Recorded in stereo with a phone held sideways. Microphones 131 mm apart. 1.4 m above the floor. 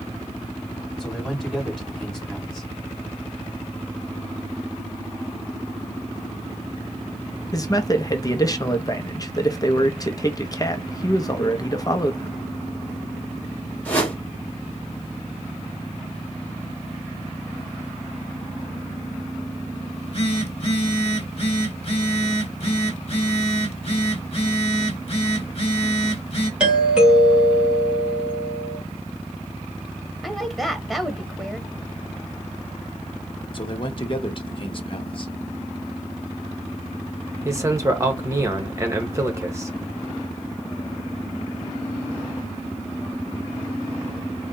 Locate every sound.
1.0 s a man speaking: 5° left (ahead or behind), 3 m
7.5 s a man speaking: 30° left (ahead or behind), 0.6 m
13.8 s a whoosh: 15° left (ahead or behind), 1.7 m
19.9 s a phone buzzing: 50° left (ahead or behind), 1.2 m
26.6 s a doorbell: 5° right (ahead or behind), 1.8 m
30.2 s a woman speaking: centre (ahead or behind), 0.6 m
33.5 s a man speaking: 40° left (ahead or behind), 1.0 m
37.5 s a man speaking: 20° right (ahead or behind), 1.1 m